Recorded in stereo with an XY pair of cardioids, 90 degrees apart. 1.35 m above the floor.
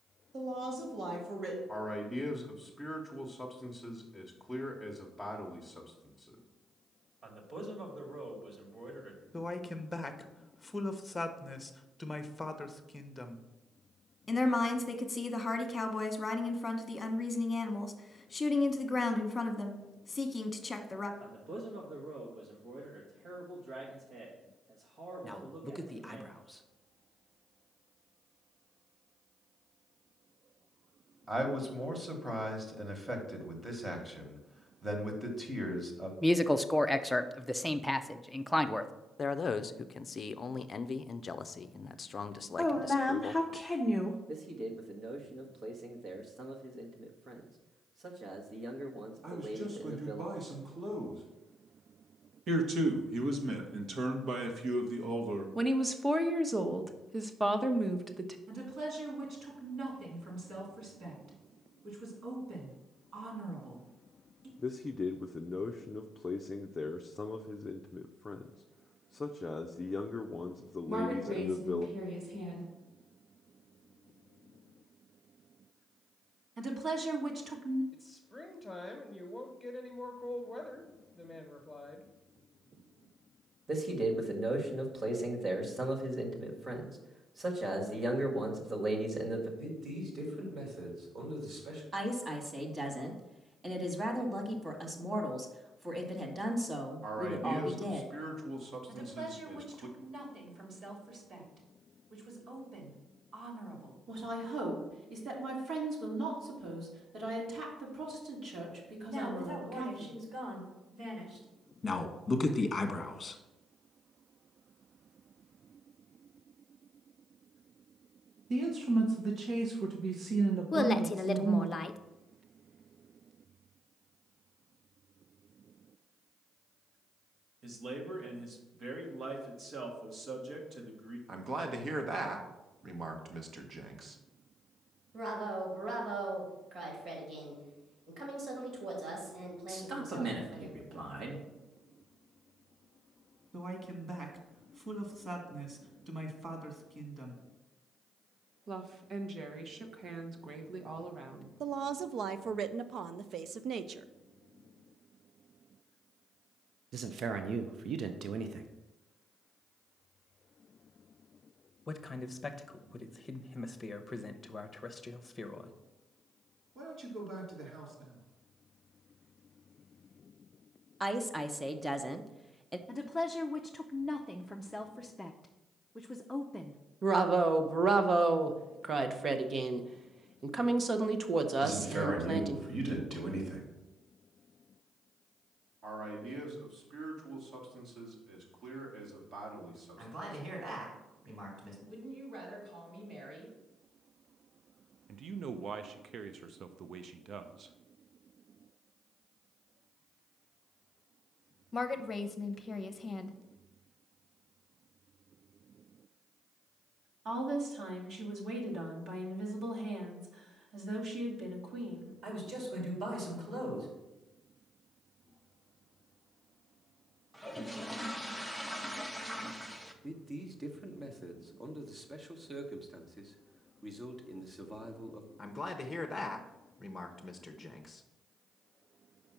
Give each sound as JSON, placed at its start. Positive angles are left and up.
{"t": 0.3, "sound": "a woman speaking", "azimuth_deg": -60, "distance_m": 2.5}
{"t": 1.7, "sound": "a man speaking", "azimuth_deg": 10, "distance_m": 1.1}
{"t": 7.2, "sound": "a man speaking", "azimuth_deg": -55, "distance_m": 2.5}
{"t": 9.3, "sound": "a man speaking", "azimuth_deg": 20, "distance_m": 0.9}
{"t": 14.3, "sound": "a woman speaking", "azimuth_deg": 35, "distance_m": 1.2}
{"t": 21.2, "sound": "a man speaking", "azimuth_deg": -65, "distance_m": 1.7}
{"t": 25.2, "sound": "a man speaking", "azimuth_deg": 0, "distance_m": 0.8}
{"t": 31.3, "sound": "a man speaking", "azimuth_deg": -20, "distance_m": 1.6}
{"t": 36.2, "sound": "a woman speaking", "azimuth_deg": 5, "distance_m": 0.6}
{"t": 39.2, "sound": "a man speaking", "azimuth_deg": 45, "distance_m": 0.5}
{"t": 42.6, "sound": "a woman speaking", "azimuth_deg": 15, "distance_m": 0.8}
{"t": 44.3, "sound": "a man speaking", "azimuth_deg": -55, "distance_m": 1.5}
{"t": 49.2, "sound": "a man speaking", "azimuth_deg": -55, "distance_m": 1.7}
{"t": 52.5, "sound": "a man speaking", "azimuth_deg": -65, "distance_m": 1.4}
{"t": 55.5, "sound": "a woman speaking", "azimuth_deg": -15, "distance_m": 0.9}
{"t": 58.5, "sound": "a woman speaking", "azimuth_deg": -65, "distance_m": 3.5}
{"t": 64.6, "sound": "a man speaking", "azimuth_deg": 30, "distance_m": 0.5}
{"t": 70.9, "sound": "a woman speaking", "azimuth_deg": -70, "distance_m": 3.5}
{"t": 76.6, "sound": "a woman speaking", "azimuth_deg": -50, "distance_m": 1.6}
{"t": 77.9, "sound": "a woman speaking", "azimuth_deg": 15, "distance_m": 1.3}
{"t": 83.7, "sound": "a man speaking", "azimuth_deg": -40, "distance_m": 1.8}
{"t": 89.6, "sound": "a man speaking", "azimuth_deg": -70, "distance_m": 3.0}
{"t": 91.9, "sound": "a woman speaking", "azimuth_deg": -25, "distance_m": 1.7}
{"t": 97.0, "sound": "a man speaking", "azimuth_deg": -55, "distance_m": 1.6}
{"t": 98.9, "sound": "a woman speaking", "azimuth_deg": -65, "distance_m": 3.0}
{"t": 104.1, "sound": "a woman speaking", "azimuth_deg": -70, "distance_m": 2.5}
{"t": 109.1, "sound": "a woman speaking", "azimuth_deg": -70, "distance_m": 3.5}
{"t": 111.8, "sound": "a man speaking", "azimuth_deg": 40, "distance_m": 1.1}
{"t": 118.5, "sound": "a woman speaking", "azimuth_deg": -55, "distance_m": 1.1}
{"t": 120.7, "sound": "a woman speaking", "azimuth_deg": 35, "distance_m": 0.6}
{"t": 127.6, "sound": "a man speaking", "azimuth_deg": -60, "distance_m": 1.7}
{"t": 131.3, "sound": "a man speaking", "azimuth_deg": -45, "distance_m": 1.3}
{"t": 135.1, "sound": "a woman speaking", "azimuth_deg": -60, "distance_m": 3.0}
{"t": 139.7, "sound": "a man speaking", "azimuth_deg": -70, "distance_m": 2.0}
{"t": 143.5, "sound": "a man speaking", "azimuth_deg": -40, "distance_m": 2.0}
{"t": 148.7, "sound": "a woman speaking", "azimuth_deg": -55, "distance_m": 1.1}
{"t": 151.6, "sound": "a woman speaking", "azimuth_deg": -65, "distance_m": 0.5}
{"t": 156.9, "sound": "a man speaking", "azimuth_deg": -65, "distance_m": 0.6}
{"t": 161.9, "sound": "a man speaking", "azimuth_deg": 30, "distance_m": 0.9}
{"t": 166.8, "sound": "a man speaking", "azimuth_deg": -60, "distance_m": 3.0}
{"t": 171.0, "sound": "a woman speaking", "azimuth_deg": -10, "distance_m": 0.8}
{"t": 172.9, "sound": "a woman speaking", "azimuth_deg": 15, "distance_m": 0.6}
{"t": 177.0, "sound": "a woman speaking", "azimuth_deg": -45, "distance_m": 0.9}
{"t": 181.6, "sound": "a man speaking", "azimuth_deg": -60, "distance_m": 3.0}
{"t": 185.8, "sound": "a man speaking", "azimuth_deg": -70, "distance_m": 2.5}
{"t": 190.0, "sound": "a man speaking", "azimuth_deg": -65, "distance_m": 3.5}
{"t": 191.9, "sound": "a woman speaking", "azimuth_deg": -65, "distance_m": 3.5}
{"t": 195.1, "sound": "a man speaking", "azimuth_deg": -65, "distance_m": 0.5}
{"t": 201.7, "sound": "a woman speaking", "azimuth_deg": 40, "distance_m": 0.8}
{"t": 207.2, "sound": "a woman speaking", "azimuth_deg": -65, "distance_m": 2.0}
{"t": 212.2, "sound": "a man speaking", "azimuth_deg": -70, "distance_m": 3.0}
{"t": 217.3, "sound": "a toilet flushing", "azimuth_deg": -5, "distance_m": 0.9}
{"t": 220.0, "sound": "a man speaking", "azimuth_deg": -20, "distance_m": 1.2}
{"t": 225.4, "sound": "a man speaking", "azimuth_deg": 20, "distance_m": 0.9}